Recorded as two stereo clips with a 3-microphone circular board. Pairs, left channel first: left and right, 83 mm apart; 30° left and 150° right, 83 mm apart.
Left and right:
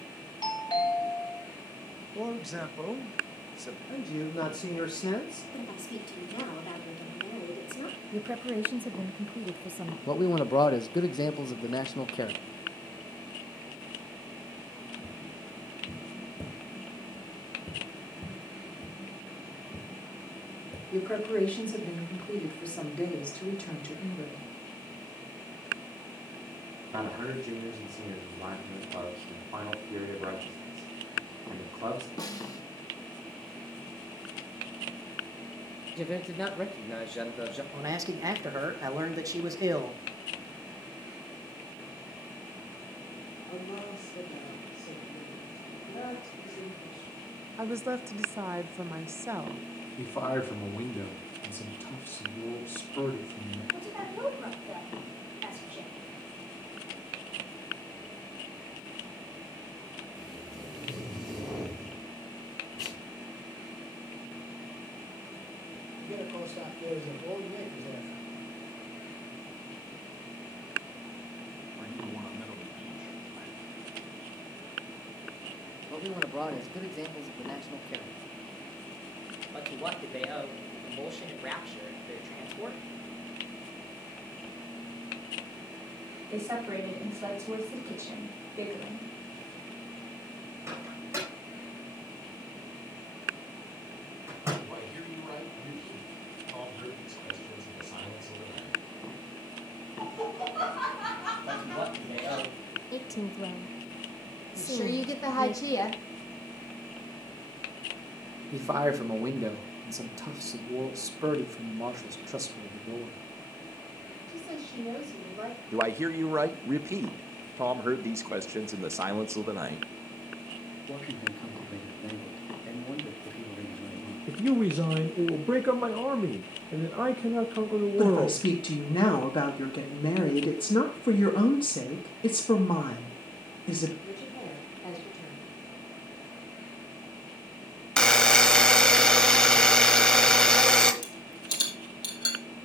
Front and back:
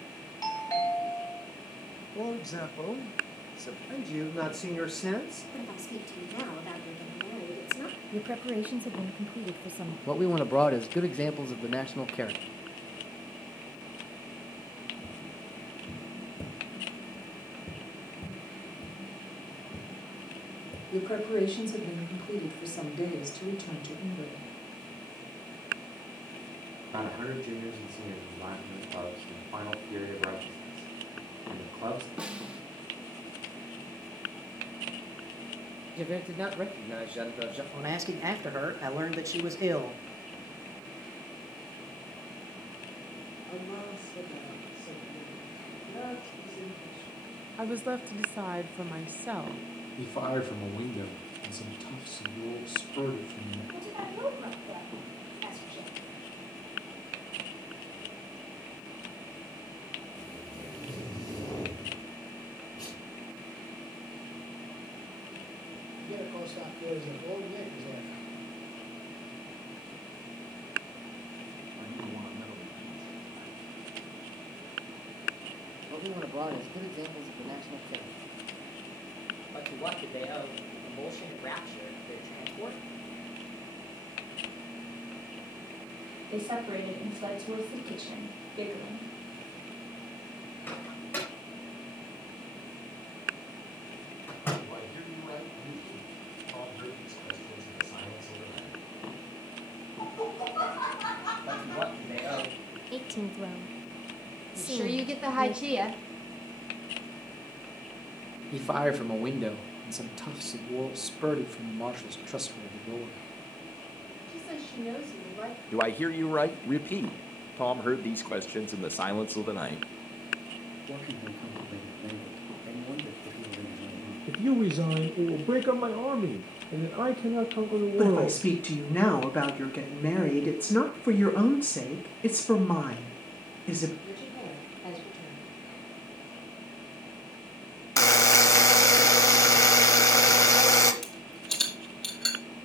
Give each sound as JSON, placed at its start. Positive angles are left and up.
{"t": 0.4, "sound": "a doorbell", "azimuth_deg": 70, "distance_m": 1.9}
{"t": 2.1, "sound": "a man speaking", "azimuth_deg": 0, "distance_m": 1.0}
{"t": 3.9, "sound": "a man speaking", "azimuth_deg": 115, "distance_m": 1.1}
{"t": 5.5, "sound": "a woman speaking", "azimuth_deg": 75, "distance_m": 2.5}
{"t": 8.1, "sound": "a woman speaking", "azimuth_deg": -110, "distance_m": 0.5}
{"t": 10.1, "sound": "a man speaking", "azimuth_deg": 105, "distance_m": 0.5}
{"t": 15.0, "sound": "tapping", "azimuth_deg": -10, "distance_m": 1.6}
{"t": 20.9, "sound": "a woman speaking", "azimuth_deg": 20, "distance_m": 2.5}
{"t": 26.9, "sound": "a man speaking", "azimuth_deg": -125, "distance_m": 1.8}
{"t": 32.2, "sound": "a snare drum", "azimuth_deg": 135, "distance_m": 0.8}
{"t": 36.0, "sound": "a man speaking", "azimuth_deg": 170, "distance_m": 0.8}
{"t": 37.7, "sound": "a man speaking", "azimuth_deg": -115, "distance_m": 1.1}
{"t": 43.5, "sound": "a woman speaking", "azimuth_deg": 70, "distance_m": 2.5}
{"t": 47.6, "sound": "a woman speaking", "azimuth_deg": -100, "distance_m": 0.5}
{"t": 50.0, "sound": "a man speaking", "azimuth_deg": 30, "distance_m": 2.0}
{"t": 53.7, "sound": "a woman speaking", "azimuth_deg": -155, "distance_m": 2.5}
{"t": 60.1, "sound": "tape being pulled", "azimuth_deg": -5, "distance_m": 7.5}
{"t": 66.0, "sound": "a man speaking", "azimuth_deg": -145, "distance_m": 4.0}
{"t": 71.8, "sound": "a man speaking", "azimuth_deg": -165, "distance_m": 1.5}
{"t": 75.9, "sound": "a man speaking", "azimuth_deg": -175, "distance_m": 1.1}
{"t": 79.5, "sound": "a man speaking", "azimuth_deg": -5, "distance_m": 1.7}
{"t": 86.3, "sound": "a woman speaking", "azimuth_deg": -140, "distance_m": 3.0}
{"t": 90.7, "sound": "a microwave", "azimuth_deg": -30, "distance_m": 4.5}
{"t": 94.6, "sound": "a man speaking", "azimuth_deg": -5, "distance_m": 8.0}
{"t": 100.0, "sound": "laughter", "azimuth_deg": 5, "distance_m": 7.5}
{"t": 101.5, "sound": "a man speaking", "azimuth_deg": -90, "distance_m": 6.0}
{"t": 102.9, "sound": "a woman speaking", "azimuth_deg": 125, "distance_m": 0.7}
{"t": 104.6, "sound": "a woman speaking", "azimuth_deg": 135, "distance_m": 1.5}
{"t": 108.5, "sound": "a man speaking", "azimuth_deg": -70, "distance_m": 1.1}
{"t": 114.3, "sound": "a woman speaking", "azimuth_deg": -45, "distance_m": 4.5}
{"t": 115.7, "sound": "a man speaking", "azimuth_deg": -35, "distance_m": 0.6}
{"t": 120.9, "sound": "a man speaking", "azimuth_deg": 165, "distance_m": 1.3}
{"t": 124.3, "sound": "a man speaking", "azimuth_deg": -155, "distance_m": 0.7}
{"t": 128.0, "sound": "a woman speaking", "azimuth_deg": 95, "distance_m": 1.3}
{"t": 134.0, "sound": "a woman speaking", "azimuth_deg": 45, "distance_m": 3.0}
{"t": 138.0, "sound": "a buzzer", "azimuth_deg": 15, "distance_m": 1.0}
{"t": 141.0, "sound": "a rattle", "azimuth_deg": 115, "distance_m": 1.7}